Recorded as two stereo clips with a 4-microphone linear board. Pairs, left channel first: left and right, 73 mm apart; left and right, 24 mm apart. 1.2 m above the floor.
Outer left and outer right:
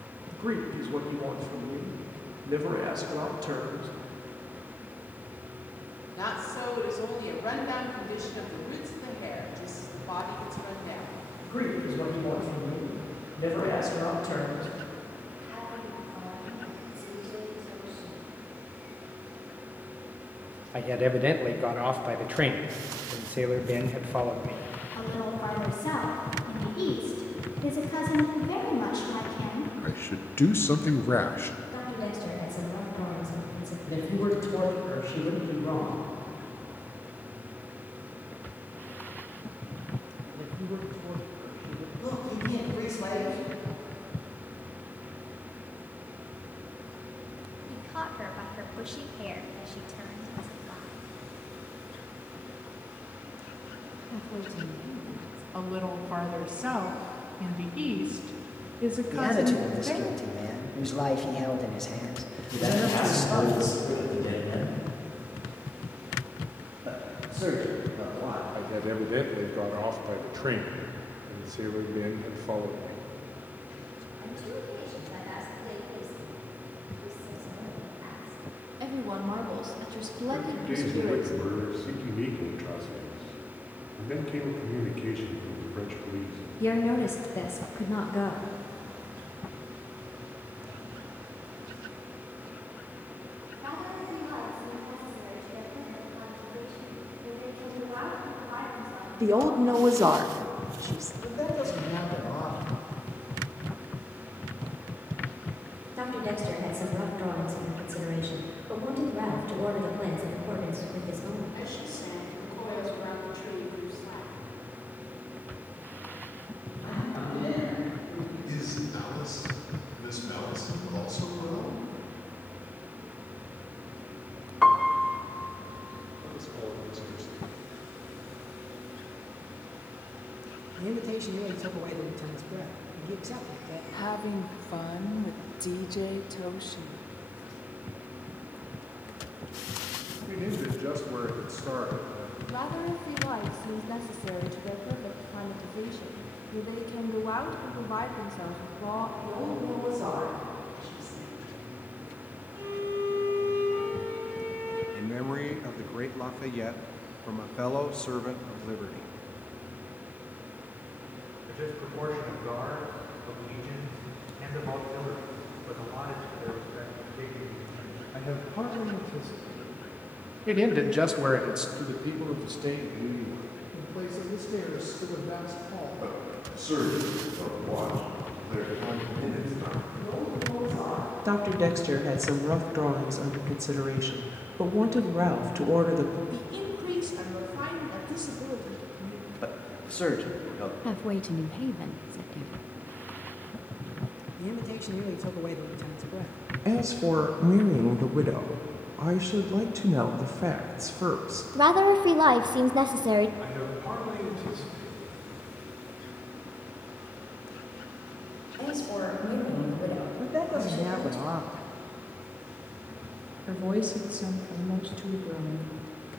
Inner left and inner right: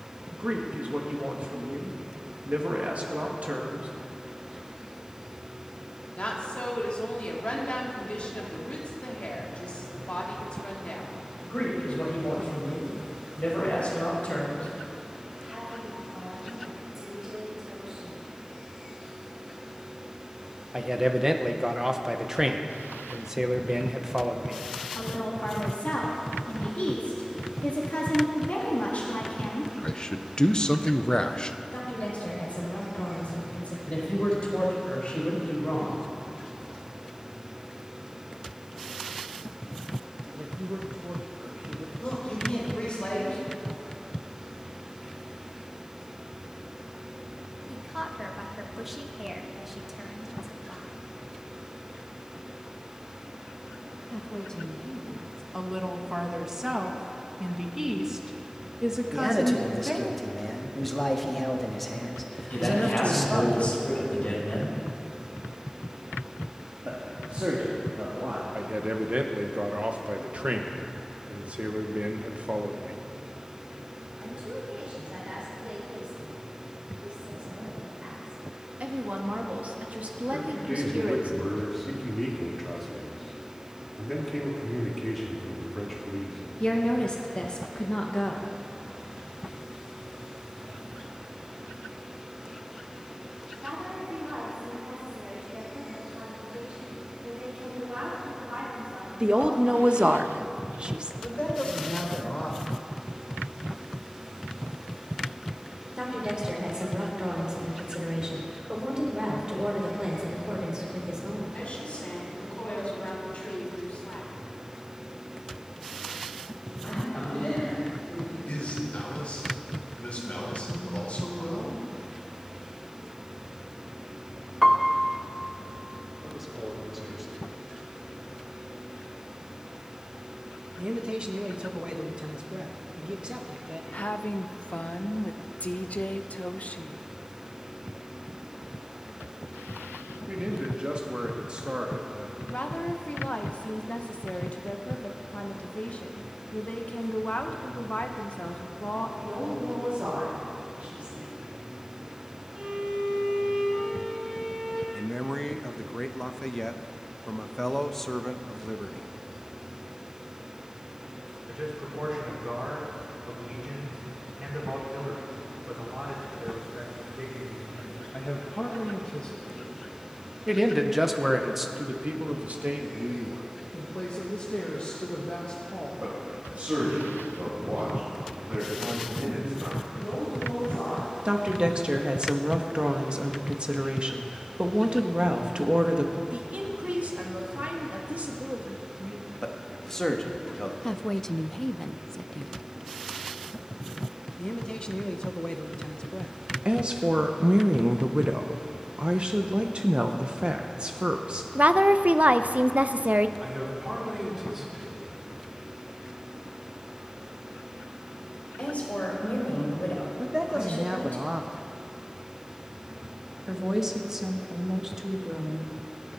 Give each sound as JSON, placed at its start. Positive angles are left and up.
{"t": 0.3, "sound": "a man speaking", "side_deg": -65, "distance_m": 2.0}
{"t": 6.2, "sound": "a woman speaking", "side_deg": 55, "distance_m": 2.5}
{"t": 11.4, "sound": "a man speaking", "side_deg": 60, "distance_m": 5.0}
{"t": 15.4, "sound": "a woman speaking", "side_deg": -20, "distance_m": 5.5}
{"t": 20.7, "sound": "a man speaking", "side_deg": -20, "distance_m": 1.1}
{"t": 24.9, "sound": "a woman speaking", "side_deg": 70, "distance_m": 2.5}
{"t": 29.8, "sound": "a man speaking", "side_deg": 35, "distance_m": 0.8}
{"t": 31.7, "sound": "a woman speaking", "side_deg": 70, "distance_m": 5.5}
{"t": 33.9, "sound": "a man speaking", "side_deg": 45, "distance_m": 4.5}
{"t": 40.3, "sound": "a man speaking", "side_deg": -70, "distance_m": 1.0}
{"t": 42.0, "sound": "a man speaking", "side_deg": 45, "distance_m": 6.5}
{"t": 47.7, "sound": "a woman speaking", "side_deg": -10, "distance_m": 1.7}
{"t": 54.1, "sound": "a woman speaking", "side_deg": 30, "distance_m": 1.6}
{"t": 55.5, "sound": "a woman speaking", "side_deg": -20, "distance_m": 1.6}
{"t": 59.1, "sound": "a man speaking", "side_deg": 5, "distance_m": 2.0}
{"t": 62.5, "sound": "a man speaking", "side_deg": 60, "distance_m": 6.0}
{"t": 66.8, "sound": "a man speaking", "side_deg": -75, "distance_m": 2.0}
{"t": 68.5, "sound": "a man speaking", "side_deg": -60, "distance_m": 1.3}
{"t": 74.2, "sound": "a woman speaking", "side_deg": -55, "distance_m": 5.5}
{"t": 78.8, "sound": "a woman speaking", "side_deg": -80, "distance_m": 2.0}
{"t": 80.3, "sound": "a man speaking", "side_deg": 5, "distance_m": 2.0}
{"t": 86.6, "sound": "a woman speaking", "side_deg": 35, "distance_m": 1.3}
{"t": 93.6, "sound": "a woman speaking", "side_deg": -80, "distance_m": 4.0}
{"t": 99.2, "sound": "a woman speaking", "side_deg": -45, "distance_m": 0.8}
{"t": 101.2, "sound": "a man speaking", "side_deg": 50, "distance_m": 3.5}
{"t": 106.0, "sound": "a woman speaking", "side_deg": -35, "distance_m": 4.0}
{"t": 111.5, "sound": "a woman speaking", "side_deg": 70, "distance_m": 4.5}
{"t": 116.8, "sound": "a man speaking", "side_deg": 80, "distance_m": 6.5}
{"t": 118.5, "sound": "a man speaking", "side_deg": 65, "distance_m": 5.0}
{"t": 124.6, "sound": "a piano", "side_deg": 0, "distance_m": 0.9}
{"t": 126.2, "sound": "a man speaking", "side_deg": -10, "distance_m": 3.0}
{"t": 130.8, "sound": "a man speaking", "side_deg": -40, "distance_m": 1.5}
{"t": 133.9, "sound": "a woman speaking", "side_deg": 70, "distance_m": 0.7}
{"t": 140.3, "sound": "a man speaking", "side_deg": -45, "distance_m": 1.4}
{"t": 142.5, "sound": "a woman speaking", "side_deg": 65, "distance_m": 1.1}
{"t": 149.2, "sound": "a woman speaking", "side_deg": -80, "distance_m": 7.0}
{"t": 152.5, "sound": "a violin", "side_deg": -40, "distance_m": 5.0}
{"t": 154.9, "sound": "a man speaking", "side_deg": 10, "distance_m": 0.8}
{"t": 161.5, "sound": "a man speaking", "side_deg": -35, "distance_m": 4.0}
{"t": 168.1, "sound": "a man speaking", "side_deg": 40, "distance_m": 1.4}
{"t": 170.5, "sound": "a man speaking", "side_deg": -10, "distance_m": 1.1}
{"t": 171.8, "sound": "a man speaking", "side_deg": -80, "distance_m": 1.5}
{"t": 173.7, "sound": "a woman speaking", "side_deg": 60, "distance_m": 1.5}
{"t": 176.0, "sound": "a man speaking", "side_deg": -75, "distance_m": 7.5}
{"t": 179.9, "sound": "a woman speaking", "side_deg": 65, "distance_m": 5.5}
{"t": 181.2, "sound": "a woman speaking", "side_deg": -45, "distance_m": 1.4}
{"t": 186.3, "sound": "a woman speaking", "side_deg": -90, "distance_m": 1.6}
{"t": 189.4, "sound": "a man speaking", "side_deg": 20, "distance_m": 1.5}
{"t": 190.8, "sound": "a woman speaking", "side_deg": 20, "distance_m": 0.5}
{"t": 194.4, "sound": "a man speaking", "side_deg": 35, "distance_m": 0.8}
{"t": 196.7, "sound": "a woman speaking", "side_deg": -45, "distance_m": 0.8}
{"t": 201.6, "sound": "a woman speaking", "side_deg": -80, "distance_m": 0.6}
{"t": 203.4, "sound": "a man speaking", "side_deg": -15, "distance_m": 4.5}
{"t": 208.6, "sound": "a woman speaking", "side_deg": 90, "distance_m": 4.0}
{"t": 210.2, "sound": "a man speaking", "side_deg": -35, "distance_m": 0.8}
{"t": 213.5, "sound": "a woman speaking", "side_deg": -20, "distance_m": 1.5}